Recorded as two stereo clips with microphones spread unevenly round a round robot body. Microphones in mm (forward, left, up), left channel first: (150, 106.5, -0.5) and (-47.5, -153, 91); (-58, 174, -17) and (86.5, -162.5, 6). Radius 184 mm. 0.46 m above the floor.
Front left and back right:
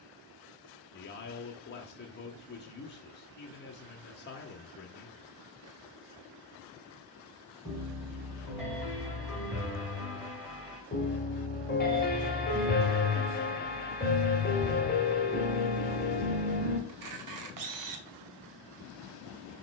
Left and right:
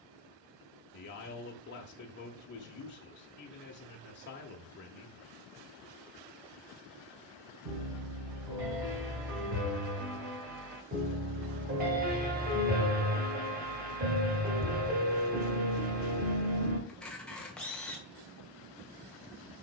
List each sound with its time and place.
0.9 s a man speaking: 70° left, 1.0 m
7.7 s a piano: 40° right, 3.5 m
10.9 s a piano: straight ahead, 1.8 m
16.9 s a camera shutter: 165° right, 1.1 m